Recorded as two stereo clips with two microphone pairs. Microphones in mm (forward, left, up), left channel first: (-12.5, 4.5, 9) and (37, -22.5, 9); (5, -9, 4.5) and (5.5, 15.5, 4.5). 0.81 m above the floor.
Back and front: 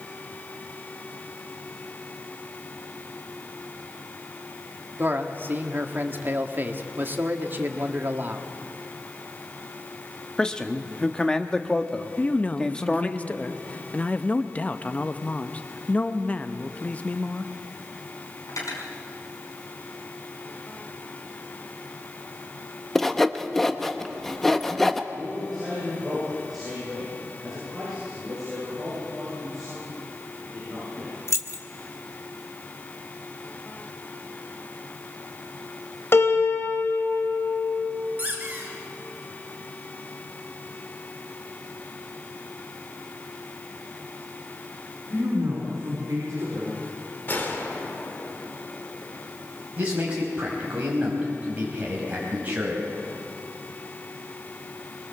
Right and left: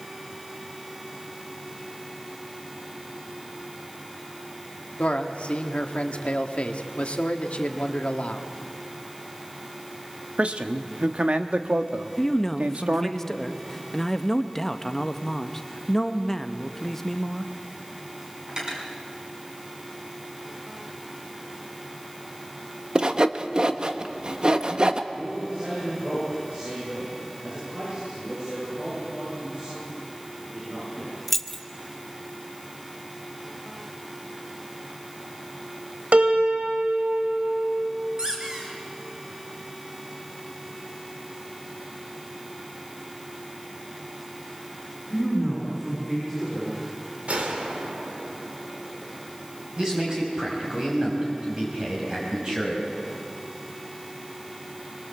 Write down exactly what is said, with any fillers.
Dora, seeing her friend's pale face, was sorry that she had wondered aloud. Christian, who commanded the Clotho, you know came storming to earth, and I have no doubt on all of Mars, no man will please me more. This makes it practically a note to be paid at maturity.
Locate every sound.
5.0 s a man speaking: 75° right, 1.8 m
10.4 s a man speaking: 75° left, 1.3 m
12.2 s a man speaking: 160° right, 1.0 m
18.5 s cutlery clinking: 145° left, 4.5 m
22.9 s sawing: 65° left, 1.0 m
25.1 s a man speaking: 55° left, 9.5 m
31.3 s keys jangling: 175° right, 1.0 m
36.1 s a piano: 110° left, 3 m
38.2 s a squeak: 30° left, 3.5 m
45.1 s a man speaking: 5° left, 6 m
47.3 s a gunshot: 100° left, 2.5 m
49.8 s a man speaking: 35° left, 4.5 m